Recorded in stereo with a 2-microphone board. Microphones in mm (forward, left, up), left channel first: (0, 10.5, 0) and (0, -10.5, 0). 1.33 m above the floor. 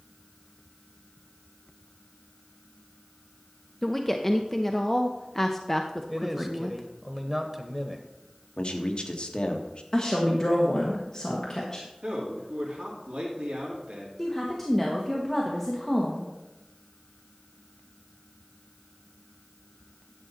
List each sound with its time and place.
3.8 s a woman speaking: 10° left (ahead or behind), 0.6 m
6.1 s a man speaking: 20° right (ahead or behind), 1.1 m
8.6 s a man speaking: 45° left (ahead or behind), 1.3 m
9.9 s a woman speaking: 20° left (ahead or behind), 1.4 m
12.0 s a man speaking: 85° right, 3 m
14.2 s a woman speaking: 5° left (ahead or behind), 1.3 m